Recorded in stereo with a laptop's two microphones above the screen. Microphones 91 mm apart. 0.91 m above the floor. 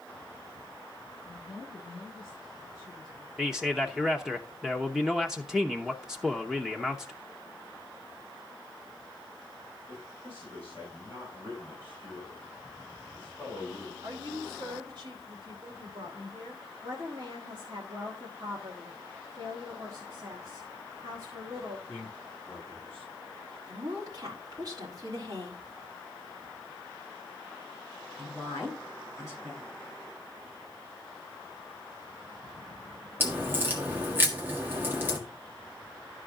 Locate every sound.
1.2 s a woman speaking: 35° left (ahead or behind), 6.5 m
3.4 s a man speaking: 5° right (ahead or behind), 0.8 m
9.9 s a man speaking: 25° left (ahead or behind), 4.5 m
14.0 s a woman speaking: 55° right (ahead or behind), 2.5 m
16.8 s a woman speaking: 45° right (ahead or behind), 1.5 m
21.9 s a man speaking: 25° left (ahead or behind), 6 m
23.7 s a woman speaking: 40° right (ahead or behind), 3 m
28.2 s a woman speaking: 30° left (ahead or behind), 7 m
33.2 s a crack: 20° right (ahead or behind), 1.5 m